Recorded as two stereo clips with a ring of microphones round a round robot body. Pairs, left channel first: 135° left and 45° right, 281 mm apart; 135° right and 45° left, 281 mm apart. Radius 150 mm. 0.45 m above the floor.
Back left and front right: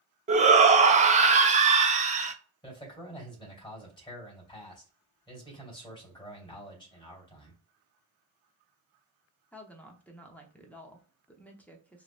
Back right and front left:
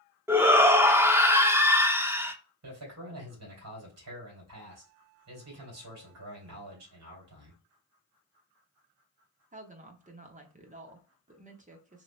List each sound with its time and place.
0.3 s a shout: 25° right, 0.7 m
2.6 s a man speaking: 65° left, 2.5 m
9.5 s a woman speaking: 55° left, 0.9 m